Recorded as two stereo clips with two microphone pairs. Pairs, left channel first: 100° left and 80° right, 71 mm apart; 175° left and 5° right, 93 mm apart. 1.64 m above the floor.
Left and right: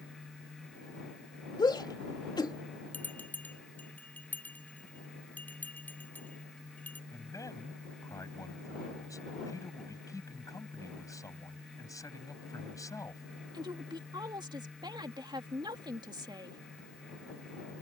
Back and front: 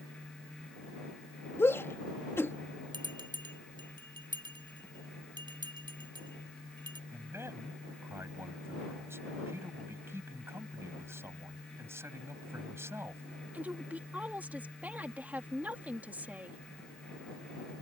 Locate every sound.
1.6 s a shout: 110° left
2.9 s a bell: 30° left
7.1 s a man speaking: 60° left
13.5 s a woman speaking: 75° right